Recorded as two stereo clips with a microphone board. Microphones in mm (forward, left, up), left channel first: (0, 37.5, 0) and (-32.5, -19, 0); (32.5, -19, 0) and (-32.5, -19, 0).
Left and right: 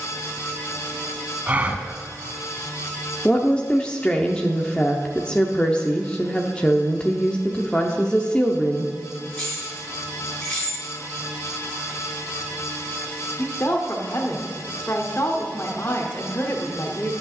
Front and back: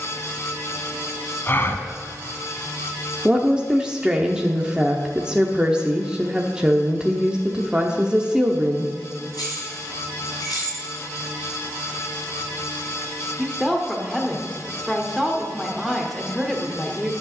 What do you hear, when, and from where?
1.5 s a gasp: 55° right, 0.9 m
3.2 s a woman speaking: 115° left, 0.8 m
9.3 s keys jangling: 25° right, 5 m
13.4 s a woman speaking: 90° left, 1.2 m